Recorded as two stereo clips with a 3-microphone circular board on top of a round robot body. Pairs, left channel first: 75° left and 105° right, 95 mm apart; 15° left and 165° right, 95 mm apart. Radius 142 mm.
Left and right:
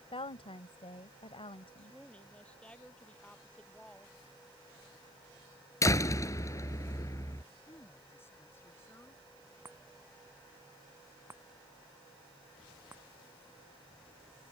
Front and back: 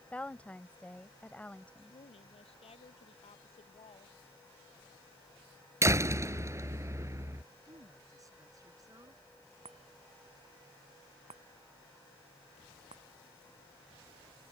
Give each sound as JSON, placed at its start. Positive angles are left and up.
{"t": 0.1, "sound": "a woman speaking", "azimuth_deg": 90}
{"t": 1.8, "sound": "a woman speaking", "azimuth_deg": -5}
{"t": 5.8, "sound": "a door slam", "azimuth_deg": 135}
{"t": 7.7, "sound": "a woman speaking", "azimuth_deg": 140}
{"t": 9.7, "sound": "a chime", "azimuth_deg": -170}